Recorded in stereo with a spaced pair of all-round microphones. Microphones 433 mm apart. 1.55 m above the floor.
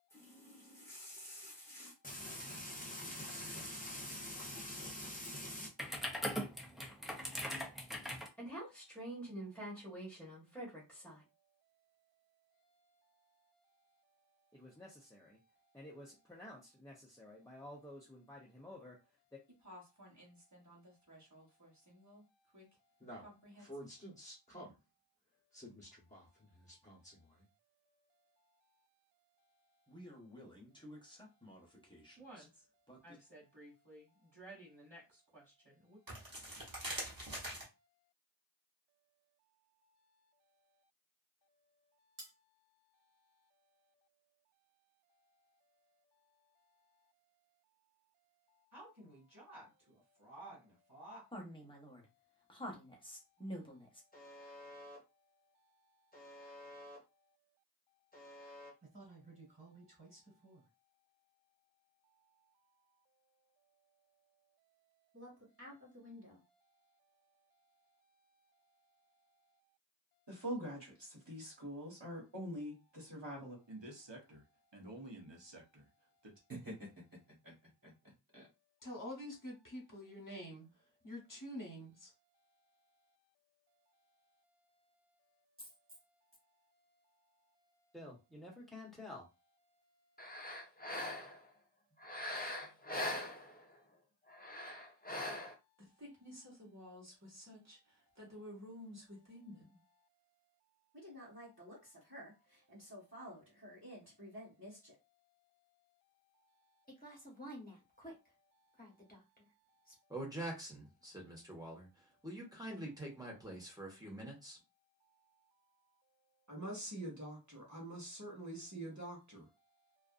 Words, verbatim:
And how strange an infatuation on Frederick's side. It was necessary, and it was pronounced necessary by all those who invited him over, that he paused for an instant on the threshold for a single, quick, now, comprehensive... for instance, come, said Mister Boffin in his pouncing way. We are willing to accept modifications. Once, but I the... said briefly, dreading the next question. How can we job to a frog and a fox? Pardon me, my lord. Haughtiness, nobleness. I thought I heard you call me twice before. Look out of the window. The full graduates of these schools are only the survival of... In this sector, and only in this sector, the... T- Tell all these good people your name, your two names. Still, you never can tell. The thickness of the walls was such that there were rooms within them. We did not like the looks of her, and so followed her in to prevent mischief. A glass of wine, Nap, quick, cried the doctor. Oh, Jackson, said Mister Waller, will you kindly take my place for a few minutes? I must see a doctor. I must certainly see a doctor.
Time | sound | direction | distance
0.1 | a running tap | 5° left (ahead or behind) | 0.9 m
2.0 | frying | 20° left (ahead or behind) | 0.7 m
5.8 | typing on a keyboard | centre (ahead or behind) | 0.5 m
8.4 | a woman speaking | 5° left (ahead or behind) | 1.2 m
14.5 | a man speaking | 10° left (ahead or behind) | 0.5 m
19.5 | a woman speaking | 40° right (ahead or behind) | 1.1 m
23.0 | a man speaking | 15° left (ahead or behind) | 1.0 m
29.9 | a man speaking | 10° left (ahead or behind) | 0.8 m
32.2 | a woman speaking | 65° right (ahead or behind) | 1.3 m
36.1 | tearing paper | 50° right (ahead or behind) | 0.9 m
42.2 | cutlery clinking | 30° right (ahead or behind) | 0.7 m
48.7 | a woman speaking | 50° right (ahead or behind) | 1.6 m
51.3 | a woman speaking | 10° left (ahead or behind) | 0.9 m
54.1 | a buzzer | 20° left (ahead or behind) | 0.9 m
58.8 | a man speaking | 50° right (ahead or behind) | 1.4 m
65.1 | a woman speaking | 30° right (ahead or behind) | 1.4 m
70.3 | a woman speaking | 70° right (ahead or behind) | 1.1 m
73.7 | a man speaking | 75° right (ahead or behind) | 0.9 m
76.5 | laughter | 50° right (ahead or behind) | 1.5 m
78.8 | a woman speaking | 45° left (ahead or behind) | 0.9 m
85.6 | a dropped coin | 30° right (ahead or behind) | 1.3 m
87.9 | a man speaking | centre (ahead or behind) | 1.0 m
90.2 | breathing | 20° left (ahead or behind) | 0.5 m
95.8 | a woman speaking | 35° right (ahead or behind) | 1.3 m
100.9 | a woman speaking | 35° right (ahead or behind) | 1.4 m
106.9 | a woman speaking | 20° left (ahead or behind) | 1.1 m
110.1 | a man speaking | 10° right (ahead or behind) | 1.1 m
116.5 | a woman speaking | 40° right (ahead or behind) | 1.1 m